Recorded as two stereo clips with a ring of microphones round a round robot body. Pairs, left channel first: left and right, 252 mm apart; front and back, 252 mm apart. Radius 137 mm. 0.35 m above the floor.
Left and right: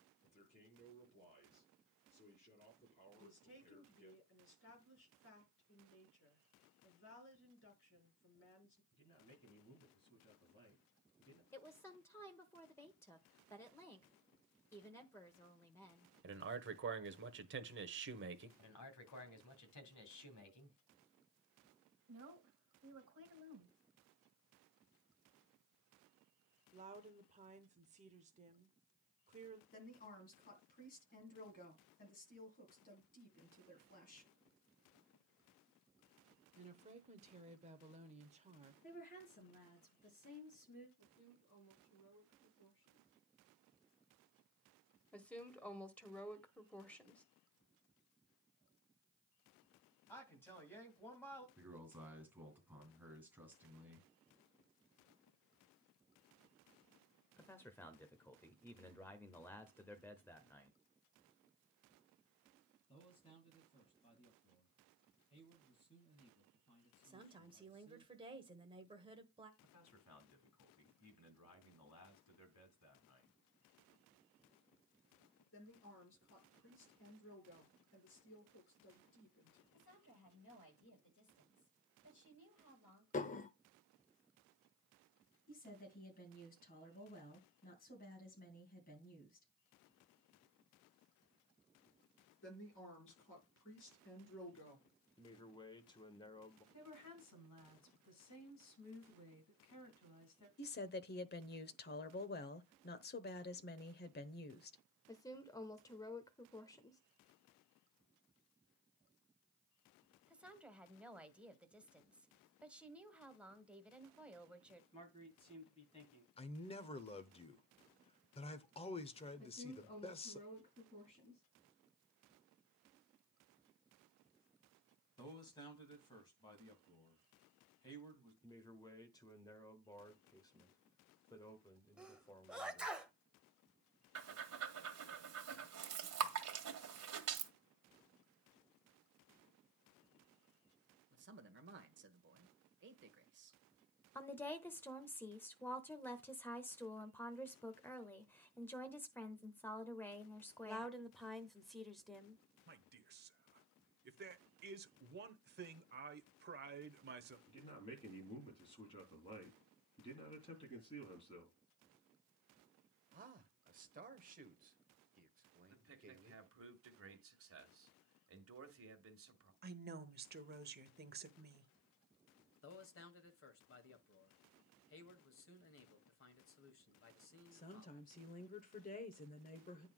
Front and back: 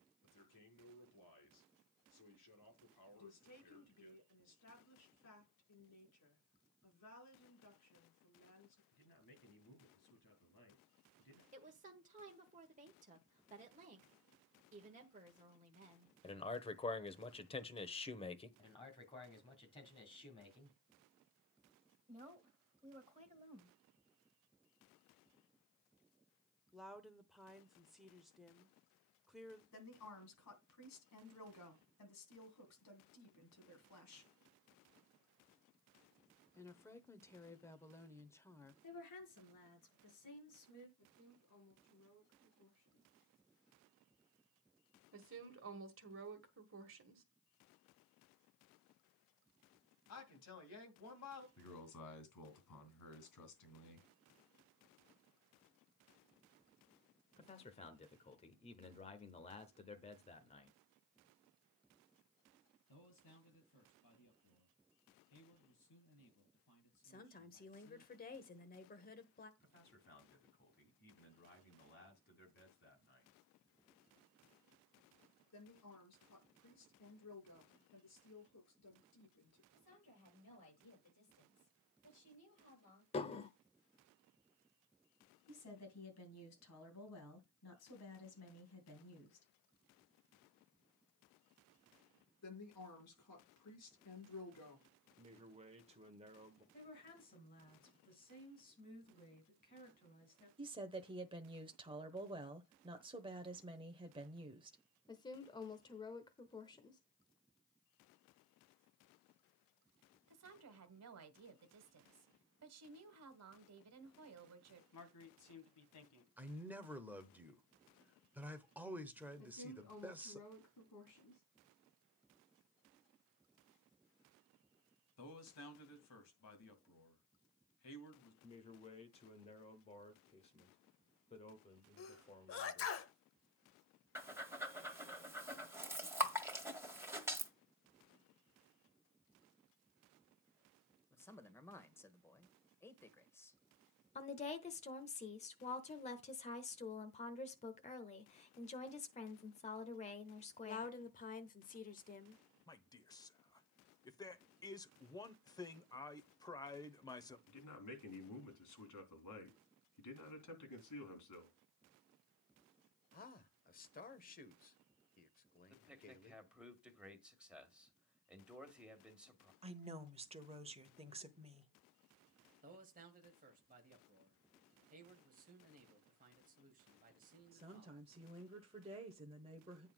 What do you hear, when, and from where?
0.2 s a man speaking: 20° left, 5 m
3.1 s a woman speaking: 40° left, 5.5 m
8.9 s a man speaking: 15° left, 6 m
11.5 s a woman speaking: 160° left, 1.4 m
16.2 s a man speaking: 60° right, 1.1 m
18.6 s a man speaking: 70° left, 2.5 m
22.1 s a woman speaking: 115° right, 1.9 m
26.7 s a woman speaking: 90° right, 0.9 m
29.7 s a woman speaking: 30° left, 2.5 m
36.5 s a woman speaking: 65° right, 1.1 m
38.8 s a woman speaking: 25° left, 5.5 m
41.0 s a woman speaking: 40° left, 4.5 m
45.1 s a woman speaking: 175° left, 1.8 m
50.1 s a man speaking: 10° left, 2.5 m
51.6 s a man speaking: 5° right, 3 m
57.4 s a man speaking: 20° left, 0.9 m
62.9 s a man speaking: 20° left, 7.5 m
67.0 s a woman speaking: 30° right, 1.5 m
69.6 s a man speaking: 55° left, 3 m
75.5 s a woman speaking: 40° left, 5.5 m
79.7 s a woman speaking: 40° left, 7.5 m
83.1 s dishes clattering: 50° left, 0.6 m
85.5 s a woman speaking: 30° left, 3.5 m
92.4 s a woman speaking: 40° left, 5 m
95.2 s a man speaking: 140° left, 1.5 m
96.7 s a woman speaking: 60° left, 3.5 m
100.6 s a woman speaking: 115° left, 1.0 m
105.1 s a woman speaking: 40° left, 0.8 m
110.3 s a woman speaking: 175° right, 1.6 m
114.9 s a man speaking: 20° left, 2 m
116.4 s a man speaking: 105° left, 0.9 m
119.4 s a woman speaking: 20° left, 3.5 m
125.2 s a man speaking: 15° left, 3 m
128.4 s a man speaking: 30° left, 1.5 m
132.0 s a sneeze: 5° right, 1.1 m
134.2 s breathing: 100° right, 1.7 m
141.1 s a man speaking: 75° right, 1.5 m
144.2 s a woman speaking: 15° left, 1.0 m
150.7 s a woman speaking: straight ahead, 0.9 m
152.7 s a man speaking: 65° right, 1.0 m
157.5 s a man speaking: 20° left, 3 m
163.1 s a man speaking: 40° right, 1.2 m
165.7 s a man speaking: 95° right, 2 m
169.6 s a woman speaking: 120° right, 1.1 m
172.6 s a man speaking: 120° left, 1.5 m
177.5 s a woman speaking: 125° left, 1.0 m